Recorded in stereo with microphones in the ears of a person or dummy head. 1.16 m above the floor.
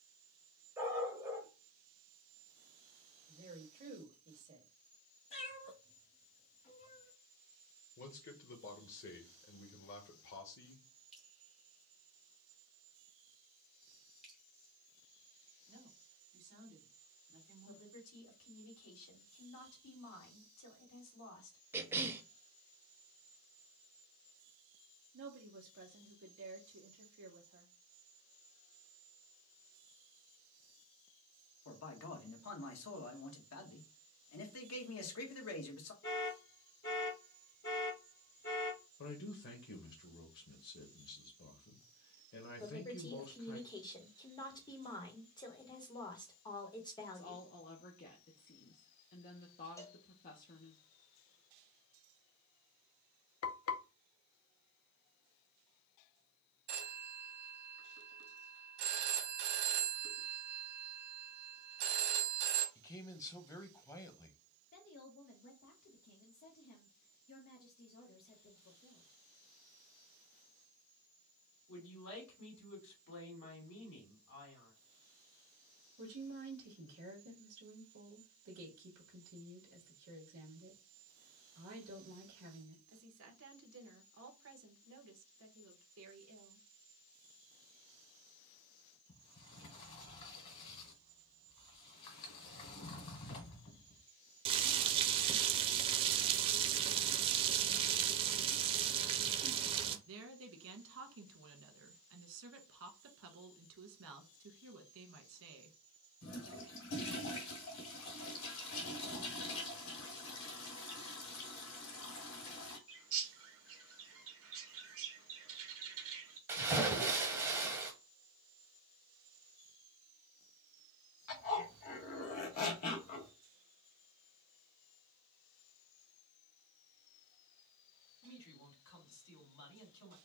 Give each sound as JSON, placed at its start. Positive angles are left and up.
{"t": 0.8, "sound": "a dog barking", "side_deg": -15, "distance_m": 1.2}
{"t": 3.3, "sound": "a woman speaking", "side_deg": -40, "distance_m": 1.6}
{"t": 5.3, "sound": "a cat meowing", "side_deg": 35, "distance_m": 1.2}
{"t": 8.0, "sound": "a man speaking", "side_deg": 55, "distance_m": 0.9}
{"t": 11.1, "sound": "dripping", "side_deg": -5, "distance_m": 1.2}
{"t": 15.7, "sound": "a woman speaking", "side_deg": -55, "distance_m": 1.9}
{"t": 17.7, "sound": "a woman speaking", "side_deg": 85, "distance_m": 2.0}
{"t": 21.7, "sound": "a cough", "side_deg": -10, "distance_m": 0.5}
{"t": 25.1, "sound": "a woman speaking", "side_deg": -60, "distance_m": 0.8}
{"t": 31.6, "sound": "a man speaking", "side_deg": 80, "distance_m": 1.3}
{"t": 36.0, "sound": "an alarm", "side_deg": 50, "distance_m": 1.8}
{"t": 39.0, "sound": "a man speaking", "side_deg": 60, "distance_m": 1.1}
{"t": 42.6, "sound": "a woman speaking", "side_deg": 20, "distance_m": 1.1}
{"t": 47.1, "sound": "a woman speaking", "side_deg": 40, "distance_m": 0.8}
{"t": 49.8, "sound": "a cowbell", "side_deg": 15, "distance_m": 0.5}
{"t": 53.4, "sound": "frying", "side_deg": 70, "distance_m": 0.7}
{"t": 56.7, "sound": "a phone ringing", "side_deg": -80, "distance_m": 1.3}
{"t": 62.8, "sound": "a man speaking", "side_deg": 20, "distance_m": 0.6}
{"t": 64.7, "sound": "a woman speaking", "side_deg": 45, "distance_m": 1.0}
{"t": 71.7, "sound": "a man speaking", "side_deg": 85, "distance_m": 2.0}
{"t": 76.0, "sound": "a woman speaking", "side_deg": -75, "distance_m": 1.5}
{"t": 82.9, "sound": "a woman speaking", "side_deg": -70, "distance_m": 1.2}
{"t": 89.1, "sound": "a sliding door", "side_deg": 35, "distance_m": 1.5}
{"t": 94.5, "sound": "boiling", "side_deg": -25, "distance_m": 0.6}
{"t": 100.1, "sound": "a woman speaking", "side_deg": -70, "distance_m": 1.2}
{"t": 106.2, "sound": "a toilet flushing", "side_deg": 70, "distance_m": 2.5}
{"t": 112.9, "sound": "a bird", "side_deg": -65, "distance_m": 1.0}
{"t": 116.5, "sound": "a splash", "side_deg": -10, "distance_m": 0.9}
{"t": 121.3, "sound": "a zipper", "side_deg": 45, "distance_m": 1.0}
{"t": 128.2, "sound": "a man speaking", "side_deg": 75, "distance_m": 2.5}